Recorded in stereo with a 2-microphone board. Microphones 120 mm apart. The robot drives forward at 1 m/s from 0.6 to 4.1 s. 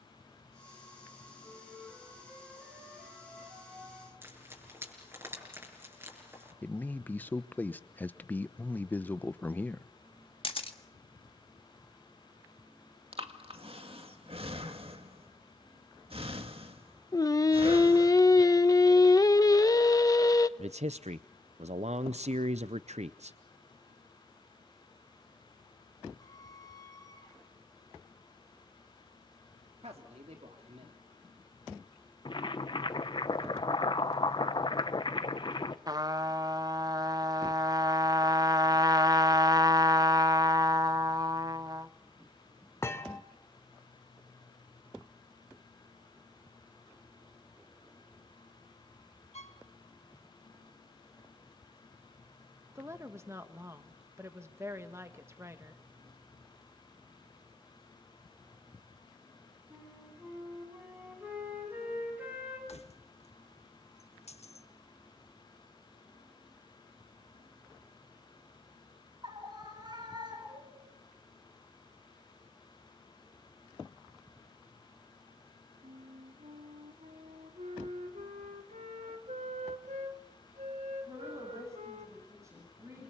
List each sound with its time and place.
1.4 s a flute: 10° right (ahead or behind), 8.5 m; by 4.1 s 15° right (ahead or behind), 6 m
4.2 s frying: 20° right (ahead or behind), 7 m
6.6 s a man speaking: 15° left (ahead or behind), 1.0 m
10.4 s a camera shutter: 50° left (ahead or behind), 1.8 m
13.1 s breathing: 55° right (ahead or behind), 2.0 m
17.1 s singing: 30° left (ahead or behind), 0.8 m
20.6 s a man speaking: 70° right (ahead or behind), 0.6 m
26.2 s a squeak: 30° left (ahead or behind), 2.5 m
29.8 s a man speaking: 60° right (ahead or behind), 3.5 m
32.2 s boiling: 40° left (ahead or behind), 1.1 m
35.9 s a trumpet: 35° right (ahead or behind), 0.8 m
42.8 s a thud: 20° left (ahead or behind), 2 m
49.3 s a violin: 65° left (ahead or behind), 2 m
52.8 s a woman speaking: 20° right (ahead or behind), 1.8 m
59.7 s a flute: 15° right (ahead or behind), 9.5 m
62.7 s keys jangling: 65° left (ahead or behind), 1.2 m
69.2 s a scream: 35° right (ahead or behind), 9 m
75.8 s a flute: 85° right, 2.5 m
81.1 s a woman speaking: 25° right (ahead or behind), 8.5 m